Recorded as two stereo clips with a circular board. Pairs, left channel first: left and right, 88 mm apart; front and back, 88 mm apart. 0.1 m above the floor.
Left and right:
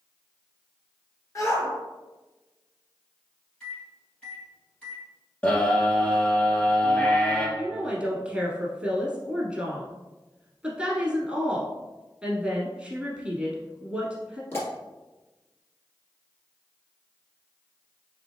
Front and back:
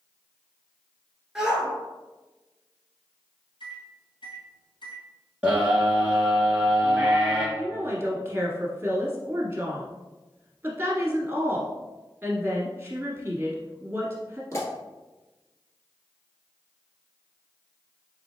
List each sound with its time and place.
1.4 s a shout: 100° left, 1.3 m
3.6 s a microwave: 10° left, 2 m
5.4 s a scream: 125° left, 1.3 m
7.6 s a woman speaking: 155° right, 1.2 m
14.5 s a pop: 40° left, 1.8 m